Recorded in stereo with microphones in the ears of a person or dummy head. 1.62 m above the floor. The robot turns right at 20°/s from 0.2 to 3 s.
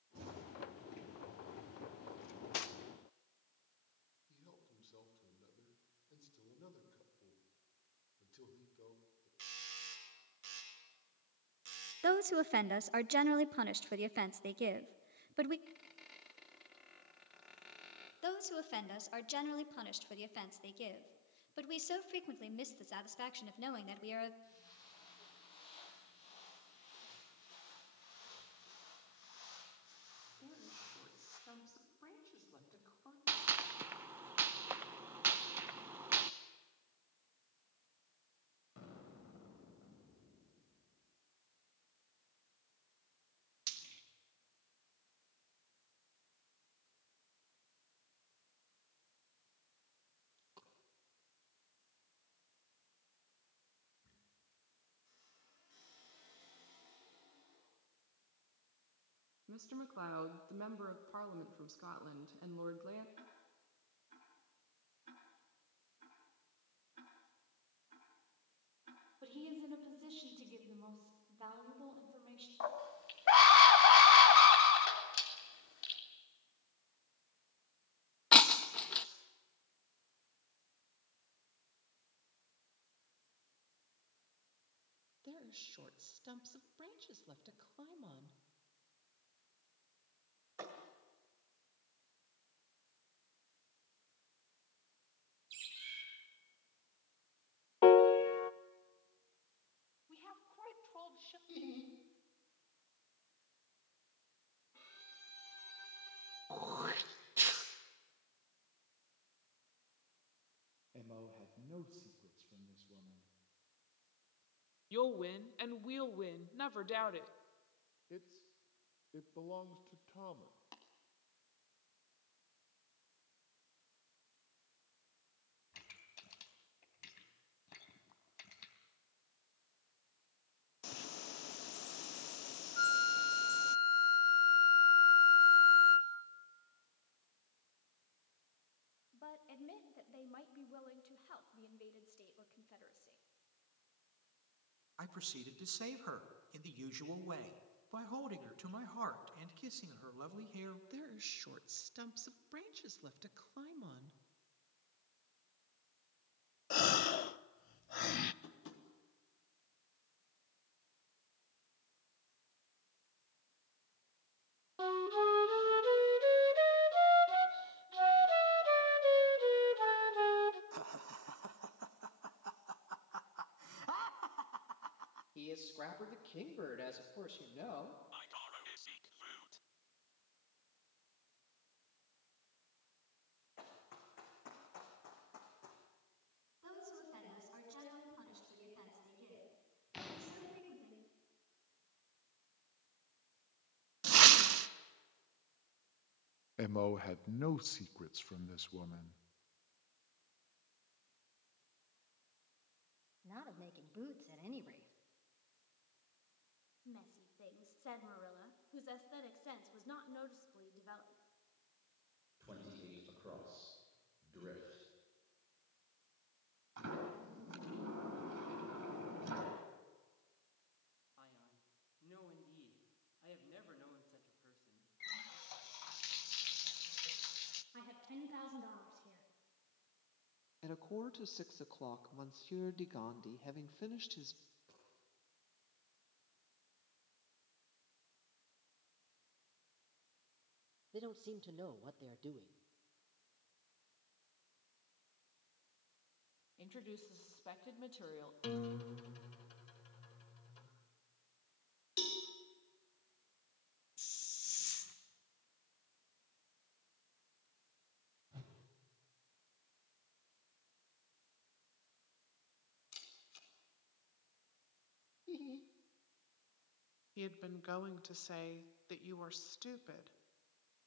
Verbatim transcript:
He helped himself to another and still another cupful, until he felt that those who offend us are generally punished for the offense they give, but we Those who offend us are generally punished for the offense they give, but we so frequently miss the satisfaction of knowing that we are a There are short stumps of branches left to cover. Mister MacLeod, the Member of Parliament from Scotland, and Lord Glan... But he is in a position to give the most valuable information. There are short stumps of branches left to climb on. We have quite twelve shillings. M O had no secrets from this woman. You'll win, and we'll win, never doubt it. It's... it belongs to Thomas. But admit that they might be willing to help the invaded state or confederacy. I proceeded to save her in the usual way, by holding her to my heart and kissing her lovely hair. There are short stumps of branches left to climb on. He is Scrapper the Kingbird, as of course you know. I gotta seek food. Those who offend us are generally punished for the offense they give, but we so frequently... M O had no secrets from this woman. Not of making boots, at any rate. Messy things, said Marilla, whose aesthetic sense was not noticeably developed. Twenty-eight across. Drift. Ion. No, indeed. I have never known such a person. I have ten thousand dollars here. At a quarter to six o'clock, Monsieur de Gondi, having finished his... They don't seem to know what they are doing. Introduce the suspected material. He had been going to say that you are stupid.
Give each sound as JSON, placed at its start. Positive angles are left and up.
{"t": 0.1, "sound": "an explosion", "side_deg": -35, "distance_m": 1.5}
{"t": 2.2, "sound": "cutlery clinking", "side_deg": 50, "distance_m": 1.2}
{"t": 4.3, "sound": "a man speaking", "side_deg": 75, "distance_m": 4.5}
{"t": 9.4, "sound": "a doorbell", "side_deg": -55, "distance_m": 4.0}
{"t": 12.0, "sound": "a woman speaking", "side_deg": -40, "distance_m": 0.6}
{"t": 15.7, "sound": "a squeak", "side_deg": 5, "distance_m": 3.0}
{"t": 18.2, "sound": "a woman speaking", "side_deg": 65, "distance_m": 1.7}
{"t": 24.4, "sound": "footsteps", "side_deg": 15, "distance_m": 4.0}
{"t": 30.4, "sound": "a woman speaking", "side_deg": 15, "distance_m": 5.5}
{"t": 33.3, "sound": "a gunshot", "side_deg": -15, "distance_m": 0.6}
{"t": 38.8, "sound": "an explosion", "side_deg": 60, "distance_m": 7.0}
{"t": 43.7, "sound": "frying", "side_deg": -65, "distance_m": 1.8}
{"t": 50.4, "sound": "a dropped coin", "side_deg": -20, "distance_m": 2.5}
{"t": 54.0, "sound": "a squeak", "side_deg": 50, "distance_m": 8.5}
{"t": 59.5, "sound": "a woman speaking", "side_deg": -80, "distance_m": 1.4}
{"t": 63.2, "sound": "ticking", "side_deg": -35, "distance_m": 4.0}
{"t": 69.2, "sound": "a woman speaking", "side_deg": -25, "distance_m": 5.0}
{"t": 72.6, "sound": "a scream", "side_deg": 60, "distance_m": 3.5}
{"t": 78.3, "sound": "breaking glass", "side_deg": 10, "distance_m": 1.3}
{"t": 85.2, "sound": "a woman speaking", "side_deg": -25, "distance_m": 1.7}
{"t": 90.6, "sound": "a thud", "side_deg": -20, "distance_m": 2.0}
{"t": 95.5, "sound": "a bird", "side_deg": -70, "distance_m": 5.0}
{"t": 97.8, "sound": "a piano", "side_deg": 15, "distance_m": 0.5}
{"t": 100.1, "sound": "a woman speaking", "side_deg": 10, "distance_m": 2.5}
{"t": 101.5, "sound": "laughter", "side_deg": 80, "distance_m": 7.0}
{"t": 104.7, "sound": "a violin", "side_deg": 10, "distance_m": 4.5}
{"t": 106.5, "sound": "throat clearing", "side_deg": -10, "distance_m": 1.2}
{"t": 110.9, "sound": "a man speaking", "side_deg": -30, "distance_m": 2.0}
{"t": 114.9, "sound": "a woman speaking", "side_deg": 55, "distance_m": 1.0}
{"t": 118.1, "sound": "a man speaking", "side_deg": 35, "distance_m": 0.8}
{"t": 120.7, "sound": "tapping", "side_deg": 15, "distance_m": 1.6}
{"t": 125.7, "sound": "a pop", "side_deg": 50, "distance_m": 3.0}
{"t": 130.8, "sound": "a bird", "side_deg": 65, "distance_m": 0.9}
{"t": 132.8, "sound": "a flute", "side_deg": 25, "distance_m": 0.7}
{"t": 139.1, "sound": "a woman speaking", "side_deg": 40, "distance_m": 2.5}
{"t": 145.0, "sound": "a man speaking", "side_deg": -80, "distance_m": 1.9}
{"t": 150.9, "sound": "a woman speaking", "side_deg": -60, "distance_m": 1.2}
{"t": 156.7, "sound": "a gasp", "side_deg": 55, "distance_m": 0.7}
{"t": 158.4, "sound": "tapping", "side_deg": 75, "distance_m": 3.5}
{"t": 164.8, "sound": "a flute", "side_deg": -25, "distance_m": 0.9}
{"t": 170.7, "sound": "laughter", "side_deg": -70, "distance_m": 0.9}
{"t": 175.3, "sound": "a man speaking", "side_deg": 50, "distance_m": 2.5}
{"t": 178.1, "sound": "whispering", "side_deg": 75, "distance_m": 0.6}
{"t": 183.6, "sound": "running footsteps", "side_deg": 40, "distance_m": 6.0}
{"t": 186.6, "sound": "a woman speaking", "side_deg": -80, "distance_m": 7.5}
{"t": 189.9, "sound": "an explosion", "side_deg": 5, "distance_m": 1.4}
{"t": 194.0, "sound": "a whoosh", "side_deg": -85, "distance_m": 1.0}
{"t": 196.6, "sound": "a man speaking", "side_deg": 40, "distance_m": 0.7}
{"t": 203.2, "sound": "a woman speaking", "side_deg": -10, "distance_m": 2.5}
{"t": 206.8, "sound": "a woman speaking", "side_deg": 70, "distance_m": 3.0}
{"t": 212.4, "sound": "a man speaking", "side_deg": -15, "distance_m": 5.5}
{"t": 216.8, "sound": "a sliding door", "side_deg": -75, "distance_m": 7.5}
{"t": 221.2, "sound": "a man speaking", "side_deg": 65, "distance_m": 3.5}
{"t": 225.0, "sound": "a running tap", "side_deg": 60, "distance_m": 1.1}
{"t": 227.7, "sound": "a woman speaking", "side_deg": -45, "distance_m": 2.5}
{"t": 230.6, "sound": "a woman speaking", "side_deg": 40, "distance_m": 1.1}
{"t": 234.5, "sound": "a dropped coin", "side_deg": -20, "distance_m": 9.5}
{"t": 240.9, "sound": "a man speaking", "side_deg": -30, "distance_m": 0.5}
{"t": 246.6, "sound": "a woman speaking", "side_deg": 25, "distance_m": 2.5}
{"t": 248.4, "sound": "a guitar", "side_deg": 35, "distance_m": 4.0}
{"t": 252.0, "sound": "a cowbell", "side_deg": 40, "distance_m": 4.0}
{"t": 254.0, "sound": "a hiss", "side_deg": 45, "distance_m": 1.7}
{"t": 258.3, "sound": "a whoosh", "side_deg": -20, "distance_m": 2.5}
{"t": 262.9, "sound": "a camera shutter", "side_deg": 85, "distance_m": 5.0}
{"t": 265.3, "sound": "laughter", "side_deg": 25, "distance_m": 1.0}
{"t": 267.2, "sound": "a woman speaking", "side_deg": 85, "distance_m": 1.5}